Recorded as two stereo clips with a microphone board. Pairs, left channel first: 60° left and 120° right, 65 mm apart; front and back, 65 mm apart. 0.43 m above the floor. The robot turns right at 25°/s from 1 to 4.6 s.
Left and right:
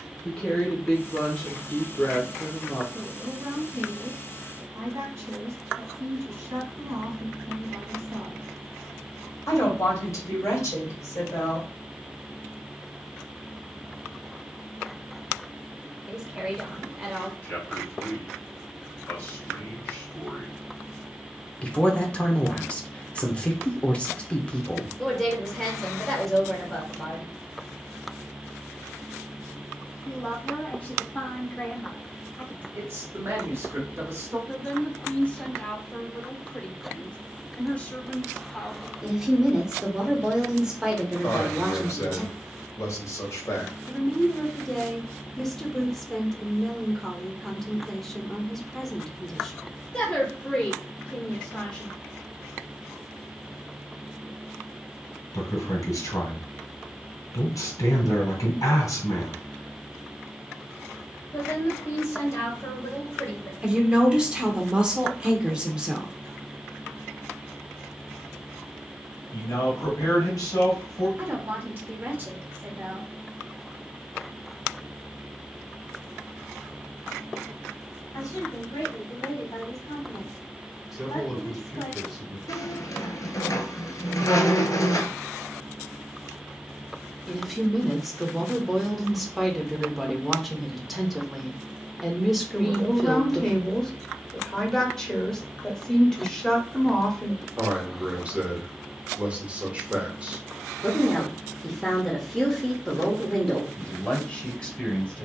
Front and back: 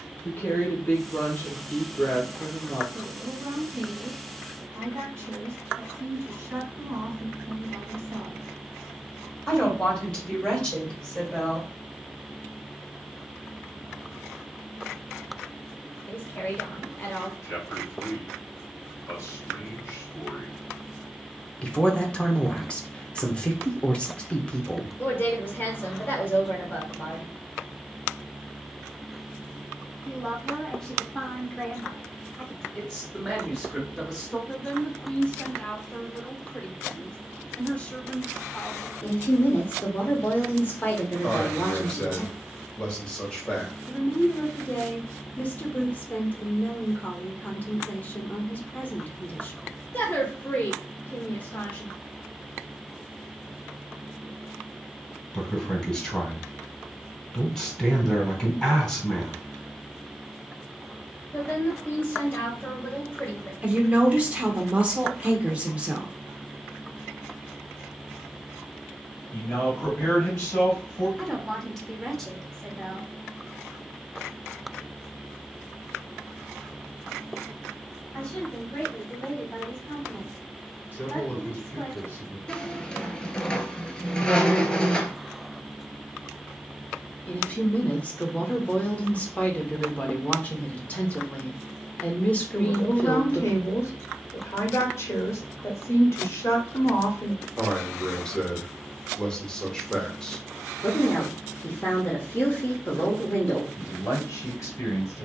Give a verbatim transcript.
He carried a big bunch of deep breath for the mother. The little brown pages, high-back chairs, seemed to shut him off and depend on himself. I don't want him to be wretched, said Belle. Case carried on. Adolf. Chapter three. A strange story. Before that time elapsed, some fifty or sixty people. Lord David was handsome, but that was over and above the mark. You love her, and she's a fine grandmother. It's the manuscript of a story. But then the queen sent out her little pretty things, and her servants piled them. In a few minutes, the water boiled in spite of everybody watching. Said, wasn't such fact. For the remainder of the day, Mister Booth spent in melancholy contemplation on his present condition. Set her free, feeling astonishing. Doctor Frank is trying. Don't stand there like an ass, man. But then the queen sent out for a little pretty thing. Have you noticed how the muscle anchors himself? He now prepared himself for... I don't want him to be wretched, said Belle. I should have been greatly delighted by these compliments. Several of his pupils In a few minutes, the water boiled in spite of everybody watching it attentively, and Miss Green filled round the tables with high-back chairs that seemed to shut them off. And fine, Graham said, wasn't such facts. Looking out, he found that a few feet below the window, the light she experienced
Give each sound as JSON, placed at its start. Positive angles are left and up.
{"t": 0.2, "sound": "a woman speaking", "azimuth_deg": -10, "distance_m": 1.1}
{"t": 2.9, "sound": "a woman speaking", "azimuth_deg": 175, "distance_m": 1.5}
{"t": 9.5, "sound": "a woman speaking", "azimuth_deg": 70, "distance_m": 2.5}
{"t": 16.1, "sound": "a woman speaking", "azimuth_deg": -45, "distance_m": 1.2}
{"t": 17.4, "sound": "a man speaking", "azimuth_deg": 15, "distance_m": 2.0}
{"t": 21.6, "sound": "a man speaking", "azimuth_deg": 35, "distance_m": 0.8}
{"t": 25.0, "sound": "a woman speaking", "azimuth_deg": -20, "distance_m": 1.5}
{"t": 30.1, "sound": "a woman speaking", "azimuth_deg": 60, "distance_m": 0.8}
{"t": 32.7, "sound": "a man speaking", "azimuth_deg": -95, "distance_m": 1.2}
{"t": 34.5, "sound": "a woman speaking", "azimuth_deg": 35, "distance_m": 0.8}
{"t": 39.0, "sound": "a woman speaking", "azimuth_deg": -40, "distance_m": 0.9}
{"t": 41.2, "sound": "a man speaking", "azimuth_deg": 70, "distance_m": 1.7}
{"t": 43.9, "sound": "a woman speaking", "azimuth_deg": -15, "distance_m": 0.8}
{"t": 49.9, "sound": "a woman speaking", "azimuth_deg": 10, "distance_m": 0.9}
{"t": 55.3, "sound": "a man speaking", "azimuth_deg": 70, "distance_m": 2.5}
{"t": 61.3, "sound": "a woman speaking", "azimuth_deg": 55, "distance_m": 2.0}
{"t": 63.6, "sound": "a woman speaking", "azimuth_deg": -165, "distance_m": 0.7}
{"t": 69.3, "sound": "a man speaking", "azimuth_deg": 55, "distance_m": 2.0}
{"t": 71.2, "sound": "a woman speaking", "azimuth_deg": -80, "distance_m": 0.9}
{"t": 78.1, "sound": "a woman speaking", "azimuth_deg": 70, "distance_m": 2.5}
{"t": 80.9, "sound": "a man speaking", "azimuth_deg": -30, "distance_m": 1.7}
{"t": 82.5, "sound": "a squeak", "azimuth_deg": 75, "distance_m": 0.7}
{"t": 87.3, "sound": "a woman speaking", "azimuth_deg": -30, "distance_m": 0.8}
{"t": 92.5, "sound": "a woman speaking", "azimuth_deg": -20, "distance_m": 1.1}
{"t": 97.6, "sound": "a man speaking", "azimuth_deg": -70, "distance_m": 0.9}
{"t": 100.8, "sound": "a woman speaking", "azimuth_deg": -20, "distance_m": 1.0}
{"t": 103.8, "sound": "a man speaking", "azimuth_deg": -5, "distance_m": 1.5}